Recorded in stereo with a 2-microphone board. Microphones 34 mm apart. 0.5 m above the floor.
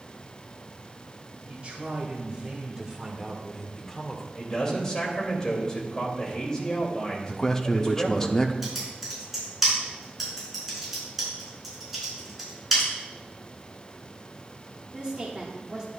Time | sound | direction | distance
1.5 | a man speaking | 40° right (ahead or behind) | 1.9 m
4.3 | a man speaking | 25° left (ahead or behind) | 2.5 m
7.3 | a man speaking | 20° left (ahead or behind) | 0.7 m
8.6 | typing on a keyboard | 5° right (ahead or behind) | 4.5 m
14.9 | a woman speaking | 25° right (ahead or behind) | 1.3 m